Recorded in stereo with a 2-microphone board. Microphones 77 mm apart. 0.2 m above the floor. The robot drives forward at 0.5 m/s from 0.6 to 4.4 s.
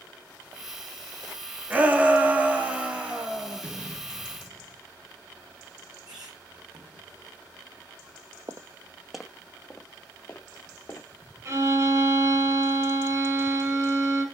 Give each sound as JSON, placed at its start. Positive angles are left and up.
{"t": 1.7, "sound": "a shout", "side_deg": -25, "distance_m": 1.2}
{"t": 3.6, "sound": "an explosion", "side_deg": -15, "distance_m": 2.5}
{"t": 6.1, "sound": "a squeak", "side_deg": -65, "distance_m": 1.7}
{"t": 8.5, "sound": "footsteps", "side_deg": -55, "distance_m": 0.5}
{"t": 11.4, "sound": "a violin", "side_deg": -50, "distance_m": 5.0}